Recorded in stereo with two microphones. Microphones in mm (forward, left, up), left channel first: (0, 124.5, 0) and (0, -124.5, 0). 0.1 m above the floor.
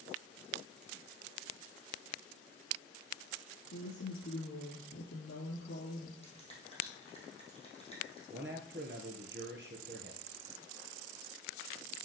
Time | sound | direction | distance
3.7 | a woman speaking | 55° left (ahead or behind) | 3 m
6.2 | a finger snap | 25° left (ahead or behind) | 2.5 m
8.3 | a man speaking | 50° right (ahead or behind) | 1.8 m